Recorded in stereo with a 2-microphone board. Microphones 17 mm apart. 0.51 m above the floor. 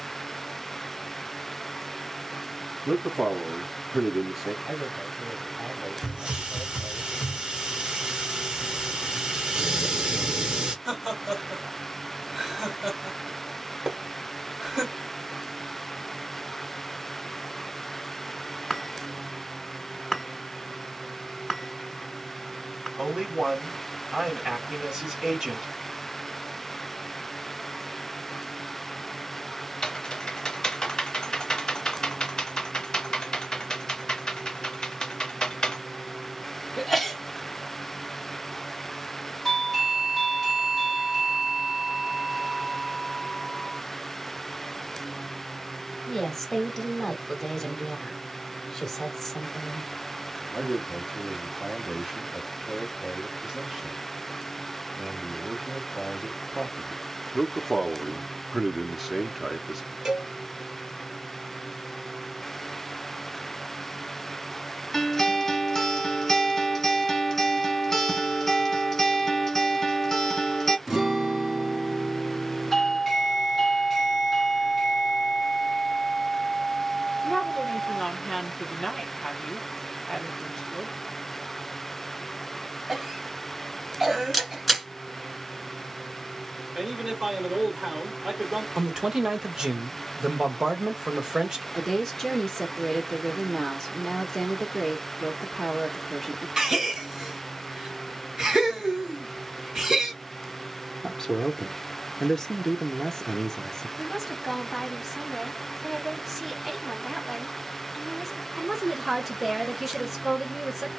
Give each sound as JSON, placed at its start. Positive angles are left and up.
{"t": 2.9, "sound": "a man speaking", "side_deg": -10, "distance_m": 2.5}
{"t": 4.6, "sound": "a man speaking", "side_deg": 0, "distance_m": 1.2}
{"t": 6.0, "sound": "a hiss", "side_deg": -60, "distance_m": 0.9}
{"t": 10.8, "sound": "laughter", "side_deg": -35, "distance_m": 3.0}
{"t": 13.8, "sound": "a splash", "side_deg": -55, "distance_m": 1.2}
{"t": 18.7, "sound": "a chime", "side_deg": 15, "distance_m": 1.5}
{"t": 23.0, "sound": "a man speaking", "side_deg": -40, "distance_m": 3.0}
{"t": 29.8, "sound": "typing on a keyboard", "side_deg": 55, "distance_m": 0.8}
{"t": 36.8, "sound": "a sneeze", "side_deg": 5, "distance_m": 1.2}
{"t": 39.5, "sound": "a doorbell", "side_deg": 15, "distance_m": 1.1}
{"t": 46.1, "sound": "a woman speaking", "side_deg": 20, "distance_m": 1.3}
{"t": 50.5, "sound": "a man speaking", "side_deg": -20, "distance_m": 1.5}
{"t": 57.3, "sound": "a man speaking", "side_deg": -5, "distance_m": 0.6}
{"t": 60.0, "sound": "a cowbell", "side_deg": -40, "distance_m": 2.0}
{"t": 64.9, "sound": "a guitar", "side_deg": 10, "distance_m": 0.8}
{"t": 70.9, "sound": "a guitar", "side_deg": -50, "distance_m": 2.5}
{"t": 72.7, "sound": "a doorbell", "side_deg": 10, "distance_m": 1.4}
{"t": 77.2, "sound": "a woman speaking", "side_deg": 25, "distance_m": 1.2}
{"t": 82.9, "sound": "a cough", "side_deg": -15, "distance_m": 3.0}
{"t": 84.3, "sound": "a camera shutter", "side_deg": -5, "distance_m": 1.7}
{"t": 86.8, "sound": "a man speaking", "side_deg": -35, "distance_m": 2.0}
{"t": 88.8, "sound": "a man speaking", "side_deg": -35, "distance_m": 1.1}
{"t": 91.7, "sound": "a woman speaking", "side_deg": 20, "distance_m": 1.1}
{"t": 96.6, "sound": "a gasp", "side_deg": -40, "distance_m": 2.5}
{"t": 101.0, "sound": "a man speaking", "side_deg": 20, "distance_m": 0.7}
{"t": 104.0, "sound": "a woman speaking", "side_deg": -5, "distance_m": 1.6}
{"t": 108.6, "sound": "a woman speaking", "side_deg": -5, "distance_m": 1.7}